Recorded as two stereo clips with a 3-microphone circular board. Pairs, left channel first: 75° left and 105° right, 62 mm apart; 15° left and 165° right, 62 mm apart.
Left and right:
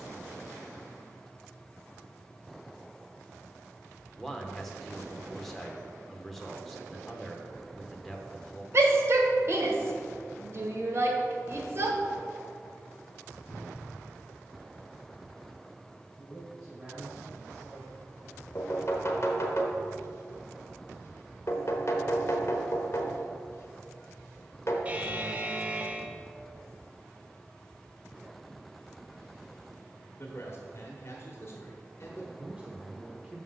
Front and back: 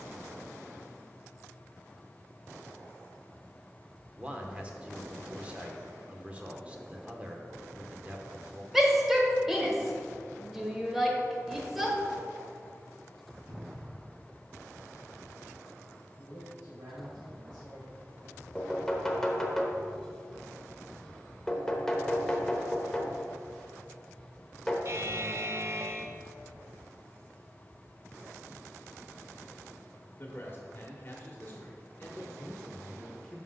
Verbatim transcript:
One has to deal with the foresight of results, and the other with the depth of hope. Mister Penis, do you like pizza? The brass pen catches the string and the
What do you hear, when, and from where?
4.2 s a man speaking: 155° left, 0.9 m
8.7 s a shout: 80° right, 1.4 m
13.5 s a cupboard door: 120° right, 2.5 m
16.2 s a man speaking: 175° right, 2 m
18.6 s knocking: 95° left, 0.9 m
24.9 s a buzzer: 160° right, 0.7 m
30.2 s a man speaking: 55° left, 1.1 m
32.4 s a man speaking: 55° right, 0.9 m